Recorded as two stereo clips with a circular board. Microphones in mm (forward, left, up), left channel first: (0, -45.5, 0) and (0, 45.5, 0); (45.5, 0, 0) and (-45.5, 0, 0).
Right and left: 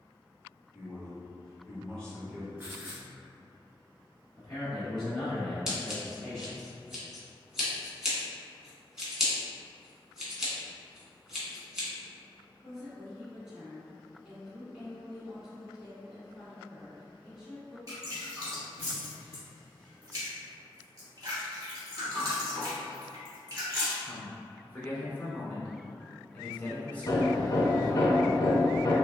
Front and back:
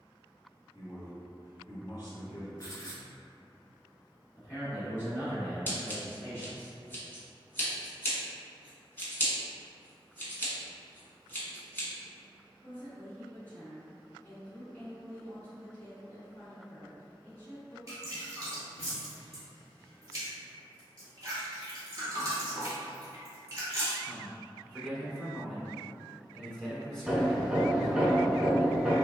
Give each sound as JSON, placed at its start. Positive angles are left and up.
{"t": 0.7, "sound": "a man speaking", "azimuth_deg": -15, "distance_m": 1.7}
{"t": 2.6, "sound": "writing", "azimuth_deg": 35, "distance_m": 1.1}
{"t": 4.4, "sound": "a man speaking", "azimuth_deg": -15, "distance_m": 1.5}
{"t": 5.7, "sound": "scissors", "azimuth_deg": 15, "distance_m": 1.5}
{"t": 12.6, "sound": "a woman speaking", "azimuth_deg": 20, "distance_m": 1.5}
{"t": 17.9, "sound": "dripping", "azimuth_deg": 130, "distance_m": 1.9}
{"t": 24.1, "sound": "a man speaking", "azimuth_deg": -75, "distance_m": 1.0}
{"t": 27.1, "sound": "hammering", "azimuth_deg": -95, "distance_m": 0.9}